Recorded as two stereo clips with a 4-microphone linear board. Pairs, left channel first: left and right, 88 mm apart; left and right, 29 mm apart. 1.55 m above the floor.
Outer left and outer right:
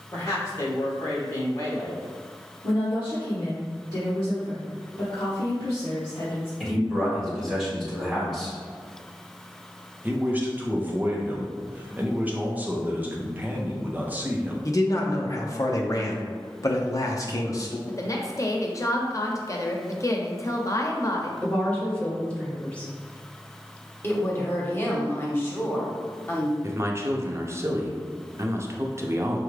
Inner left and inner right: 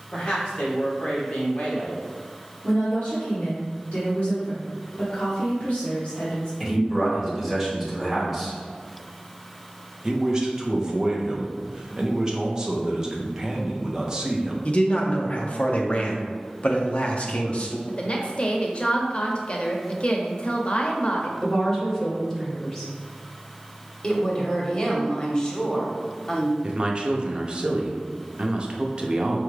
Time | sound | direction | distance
0.1 | a woman speaking | 30° left (ahead or behind) | 1.6 m
2.6 | a woman speaking | 35° left (ahead or behind) | 1.2 m
6.6 | a man speaking | centre (ahead or behind) | 1.9 m
10.0 | a man speaking | 20° right (ahead or behind) | 0.8 m
14.7 | a man speaking | 40° left (ahead or behind) | 0.7 m
17.9 | a woman speaking | 40° left (ahead or behind) | 0.7 m
21.4 | a woman speaking | 15° left (ahead or behind) | 1.2 m
24.0 | a woman speaking | 20° left (ahead or behind) | 0.8 m
26.6 | a man speaking | 30° right (ahead or behind) | 0.5 m